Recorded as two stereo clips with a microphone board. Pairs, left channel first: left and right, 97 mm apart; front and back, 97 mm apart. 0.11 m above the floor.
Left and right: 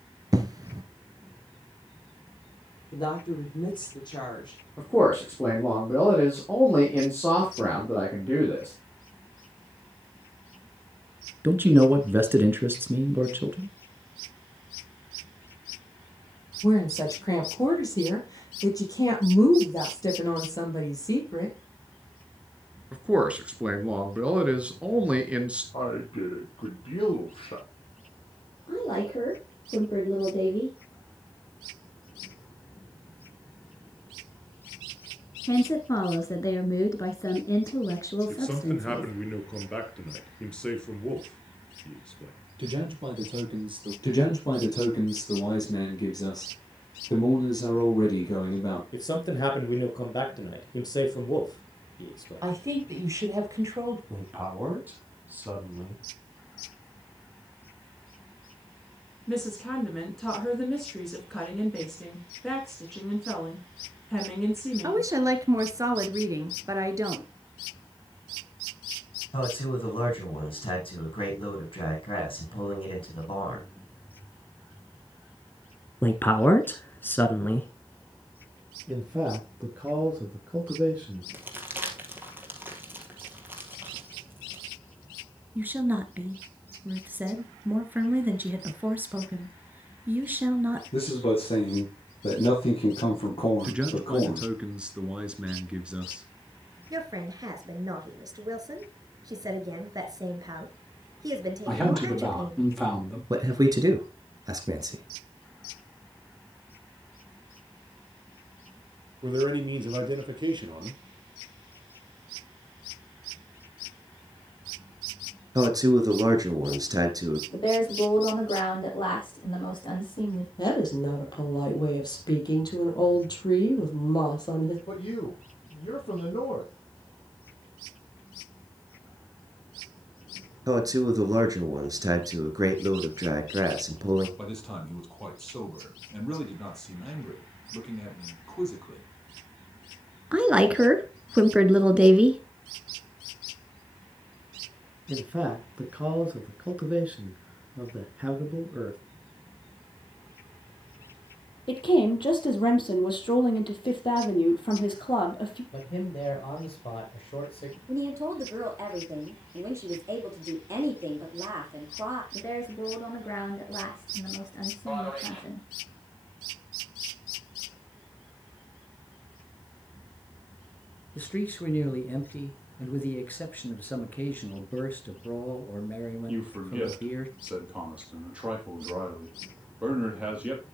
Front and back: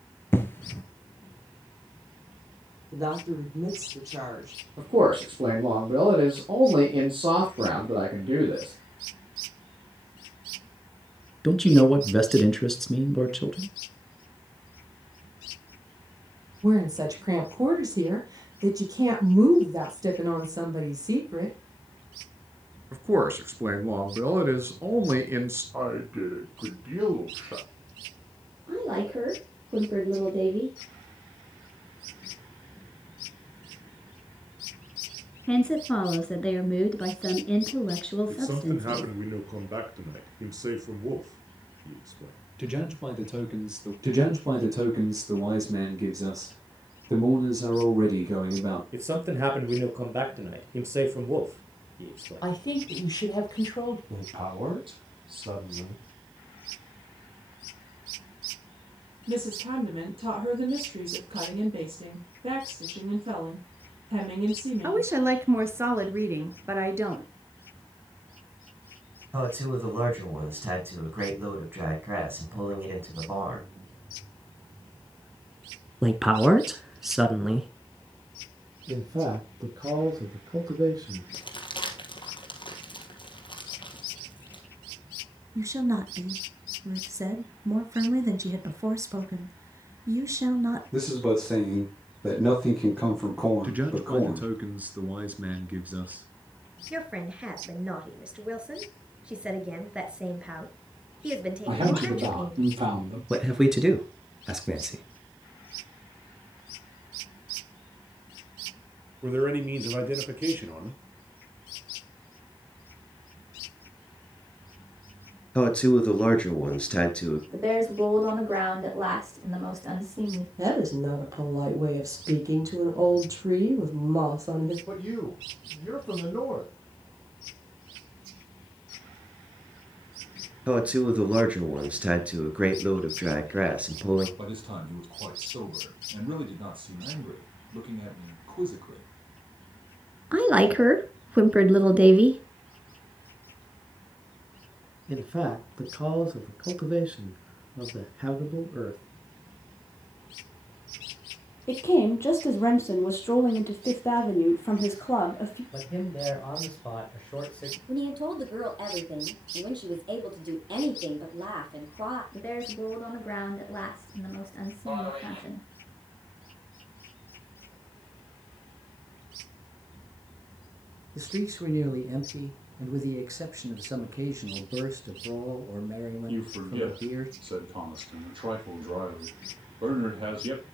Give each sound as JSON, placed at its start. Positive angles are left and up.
{"t": 0.3, "sound": "an explosion", "azimuth_deg": -60, "distance_m": 1.1}
{"t": 2.9, "sound": "a woman speaking", "azimuth_deg": 130, "distance_m": 6.5}
{"t": 4.8, "sound": "a man speaking", "azimuth_deg": 160, "distance_m": 3.0}
{"t": 11.4, "sound": "a man speaking", "azimuth_deg": -80, "distance_m": 1.6}
{"t": 16.6, "sound": "a woman speaking", "azimuth_deg": 135, "distance_m": 3.0}
{"t": 22.9, "sound": "a man speaking", "azimuth_deg": -155, "distance_m": 1.4}
{"t": 25.7, "sound": "a man speaking", "azimuth_deg": 105, "distance_m": 4.5}
{"t": 28.7, "sound": "a woman speaking", "azimuth_deg": 135, "distance_m": 3.5}
{"t": 35.5, "sound": "a woman speaking", "azimuth_deg": 75, "distance_m": 1.2}
{"t": 38.3, "sound": "a man speaking", "azimuth_deg": 165, "distance_m": 2.0}
{"t": 42.6, "sound": "a man speaking", "azimuth_deg": -100, "distance_m": 3.0}
{"t": 44.0, "sound": "a man speaking", "azimuth_deg": 130, "distance_m": 3.5}
{"t": 48.9, "sound": "a man speaking", "azimuth_deg": 125, "distance_m": 2.5}
{"t": 52.4, "sound": "a woman speaking", "azimuth_deg": -40, "distance_m": 2.5}
{"t": 54.1, "sound": "a man speaking", "azimuth_deg": -160, "distance_m": 4.5}
{"t": 59.3, "sound": "a woman speaking", "azimuth_deg": 175, "distance_m": 6.5}
{"t": 64.8, "sound": "a woman speaking", "azimuth_deg": -130, "distance_m": 1.6}
{"t": 69.3, "sound": "a man speaking", "azimuth_deg": 115, "distance_m": 7.5}
{"t": 76.0, "sound": "a man speaking", "azimuth_deg": 100, "distance_m": 1.1}
{"t": 78.9, "sound": "a man speaking", "azimuth_deg": -155, "distance_m": 2.5}
{"t": 81.3, "sound": "crumpling", "azimuth_deg": -20, "distance_m": 1.9}
{"t": 85.5, "sound": "a woman speaking", "azimuth_deg": -150, "distance_m": 1.5}
{"t": 90.9, "sound": "a man speaking", "azimuth_deg": 100, "distance_m": 4.5}
{"t": 93.6, "sound": "a man speaking", "azimuth_deg": -145, "distance_m": 1.4}
{"t": 96.9, "sound": "a woman speaking", "azimuth_deg": -105, "distance_m": 2.0}
{"t": 101.7, "sound": "a man speaking", "azimuth_deg": 175, "distance_m": 5.0}
{"t": 103.3, "sound": "a man speaking", "azimuth_deg": -100, "distance_m": 1.5}
{"t": 109.2, "sound": "a man speaking", "azimuth_deg": -115, "distance_m": 2.0}
{"t": 115.5, "sound": "a man speaking", "azimuth_deg": -75, "distance_m": 1.9}
{"t": 117.5, "sound": "a woman speaking", "azimuth_deg": 125, "distance_m": 6.0}
{"t": 120.6, "sound": "a woman speaking", "azimuth_deg": 130, "distance_m": 3.5}
{"t": 124.9, "sound": "a man speaking", "azimuth_deg": 95, "distance_m": 4.0}
{"t": 130.7, "sound": "a man speaking", "azimuth_deg": -110, "distance_m": 1.8}
{"t": 134.4, "sound": "a man speaking", "azimuth_deg": 175, "distance_m": 4.0}
{"t": 140.3, "sound": "a woman speaking", "azimuth_deg": -140, "distance_m": 1.1}
{"t": 145.1, "sound": "a man speaking", "azimuth_deg": -130, "distance_m": 1.7}
{"t": 151.7, "sound": "a woman speaking", "azimuth_deg": 60, "distance_m": 3.0}
{"t": 155.7, "sound": "a man speaking", "azimuth_deg": 75, "distance_m": 4.5}
{"t": 157.9, "sound": "a woman speaking", "azimuth_deg": -150, "distance_m": 3.5}
{"t": 162.3, "sound": "a woman speaking", "azimuth_deg": 55, "distance_m": 2.0}
{"t": 164.9, "sound": "a man speaking", "azimuth_deg": 170, "distance_m": 6.0}
{"t": 171.2, "sound": "a man speaking", "azimuth_deg": 150, "distance_m": 2.0}
{"t": 176.3, "sound": "a man speaking", "azimuth_deg": -165, "distance_m": 4.0}